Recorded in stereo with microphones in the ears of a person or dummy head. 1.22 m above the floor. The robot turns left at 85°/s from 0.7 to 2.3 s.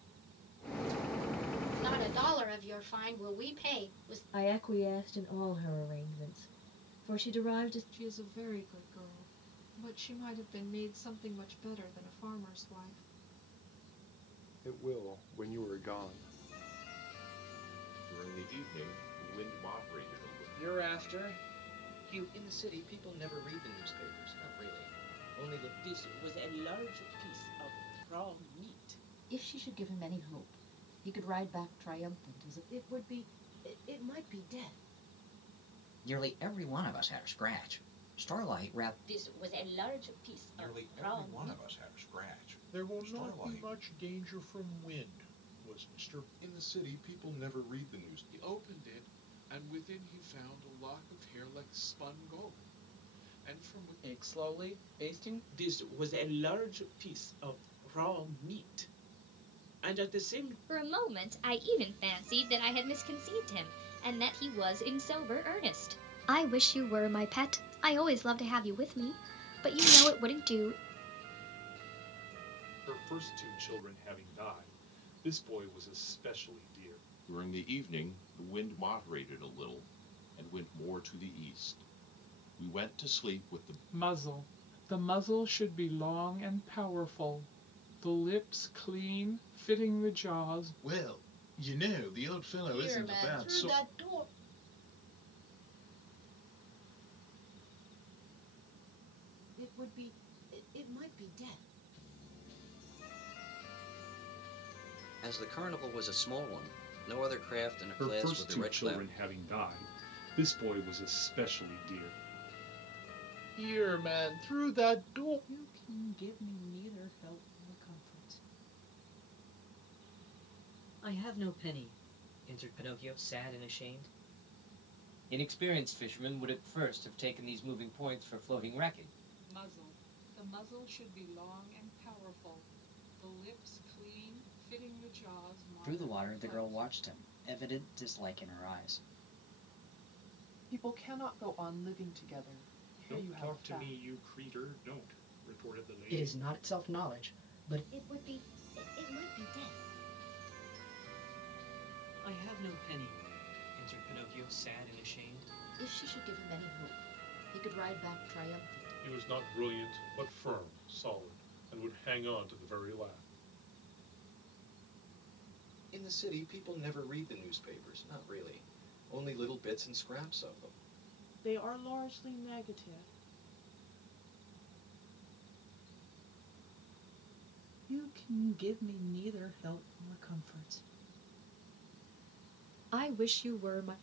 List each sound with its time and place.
1.8 s a woman speaking: 5° left, 2 m; by 4.2 s 40° right, 2 m
4.3 s a woman speaking: 45° left (ahead or behind), 0.7 m
7.9 s a woman speaking: 10° left (ahead or behind), 1.3 m
14.6 s a man speaking: 15° left (ahead or behind), 0.6 m
18.1 s a man speaking: 15° left (ahead or behind), 0.7 m
20.6 s a woman speaking: 40° right (ahead or behind), 2.5 m
22.3 s a man speaking: 5° right (ahead or behind), 1.3 m
25.8 s a woman speaking: 30° right (ahead or behind), 0.9 m
29.3 s a woman speaking: 5° right (ahead or behind), 0.8 m
32.7 s a woman speaking: 5° right (ahead or behind), 1.2 m
36.0 s a man speaking: 20° left (ahead or behind), 0.9 m
39.0 s a woman speaking: 35° right (ahead or behind), 2.5 m
40.5 s a man speaking: 30° right (ahead or behind), 1.1 m
42.7 s a man speaking: 15° right (ahead or behind), 0.8 m
46.4 s a man speaking: 25° right (ahead or behind), 0.9 m
48.3 s a woman speaking: 50° right (ahead or behind), 1.1 m
54.0 s a woman speaking: 20° right (ahead or behind), 0.9 m
55.5 s a woman speaking: 45° right (ahead or behind), 1.3 m
60.7 s a woman speaking: 25° right (ahead or behind), 0.5 m
66.3 s a woman speaking: centre (ahead or behind), 0.5 m
69.8 s tearing paper: 30° right (ahead or behind), 0.6 m
72.9 s a man speaking: 35° right (ahead or behind), 1.6 m
77.3 s a man speaking: 35° left (ahead or behind), 0.8 m
83.9 s a woman speaking: 10° left (ahead or behind), 1.4 m
90.8 s a man speaking: 5° left (ahead or behind), 1.5 m
92.7 s a woman speaking: 35° right (ahead or behind), 2.5 m
99.6 s a woman speaking: 80° right, 0.8 m
105.2 s a man speaking: 5° left (ahead or behind), 0.8 m
108.0 s a man speaking: 50° right (ahead or behind), 0.7 m
113.6 s a woman speaking: 5° left (ahead or behind), 0.8 m
115.5 s a woman speaking: 20° left (ahead or behind), 1.0 m
121.0 s a man speaking: 10° left (ahead or behind), 0.9 m
125.3 s a man speaking: 35° right (ahead or behind), 1.1 m
129.5 s a woman speaking: 40° right (ahead or behind), 2.5 m
135.8 s a man speaking: 20° left (ahead or behind), 1.0 m
140.7 s a woman speaking: 5° right (ahead or behind), 0.8 m
143.1 s a man speaking: 50° right (ahead or behind), 1.7 m
146.1 s a man speaking: 5° left (ahead or behind), 1.4 m
147.9 s a woman speaking: 35° right (ahead or behind), 1.0 m
152.2 s a man speaking: 45° right (ahead or behind), 1.1 m
155.8 s a woman speaking: 60° right (ahead or behind), 0.8 m
159.0 s a man speaking: 40° right (ahead or behind), 1.6 m
165.9 s a man speaking: 20° right (ahead or behind), 1.5 m
171.4 s a woman speaking: 30° left (ahead or behind), 0.5 m
177.9 s a woman speaking: 85° right, 1.0 m
182.9 s a woman speaking: 35° right (ahead or behind), 0.5 m